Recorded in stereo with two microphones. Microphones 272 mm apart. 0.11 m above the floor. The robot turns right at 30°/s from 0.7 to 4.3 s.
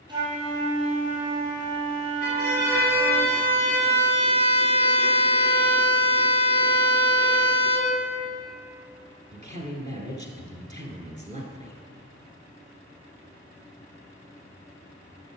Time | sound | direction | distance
0.1 | a flute | 165° right | 3 m
2.2 | a violin | 110° right | 1.7 m
9.3 | a man speaking | 25° right (ahead or behind) | 1.3 m